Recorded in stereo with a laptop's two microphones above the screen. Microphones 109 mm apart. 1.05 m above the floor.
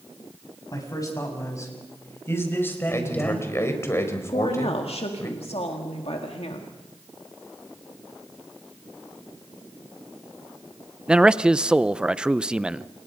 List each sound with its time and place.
0.7 s a man speaking: 35° left (ahead or behind), 7 m; by 3.4 s 10° left (ahead or behind), 4.5 m
2.9 s a man speaking: 25° left (ahead or behind), 4.5 m
4.3 s a woman speaking: 65° left (ahead or behind), 1.8 m
11.1 s a man speaking: 10° right (ahead or behind), 0.6 m